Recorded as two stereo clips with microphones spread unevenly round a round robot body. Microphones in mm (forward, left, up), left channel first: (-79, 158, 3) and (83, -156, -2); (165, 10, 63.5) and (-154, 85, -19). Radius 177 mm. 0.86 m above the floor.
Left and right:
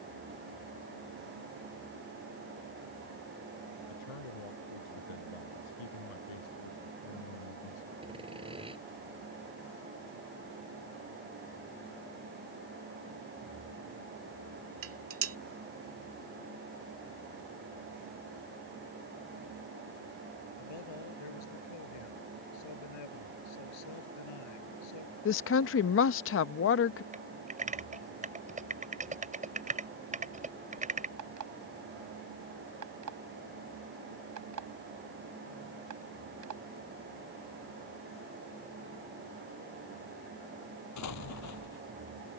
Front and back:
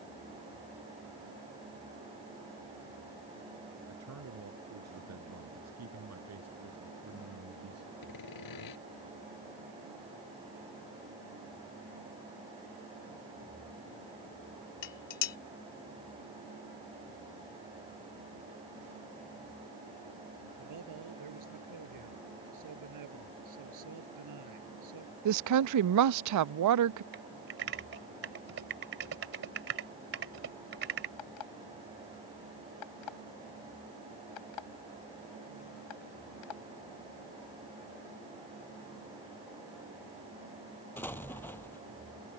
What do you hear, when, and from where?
3.9 s a man speaking: 125° left; by 7.9 s 120° left
8.0 s sawing: 15° left
14.8 s dishes clattering: 10° right
20.6 s a man speaking: 135° left
25.2 s a woman speaking: 170° left
27.1 s typing on a keyboard: 135° right
31.2 s an alarm clock: 20° right
41.0 s an explosion: 70° left